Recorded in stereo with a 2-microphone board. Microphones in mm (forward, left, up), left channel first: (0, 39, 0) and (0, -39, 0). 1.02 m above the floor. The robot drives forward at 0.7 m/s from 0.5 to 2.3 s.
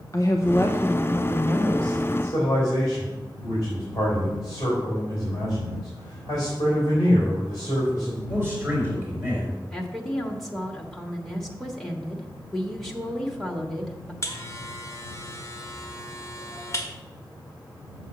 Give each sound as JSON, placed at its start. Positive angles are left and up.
{"t": 0.1, "sound": "a woman speaking", "side_deg": 40, "distance_m": 0.6}
{"t": 2.3, "sound": "a man speaking", "side_deg": 40, "distance_m": 4.0}
{"t": 8.3, "sound": "a man speaking", "side_deg": -20, "distance_m": 3.5}
{"t": 9.7, "sound": "a woman speaking", "side_deg": 5, "distance_m": 1.3}
{"t": 14.2, "sound": "a buzzer", "side_deg": 35, "distance_m": 1.0}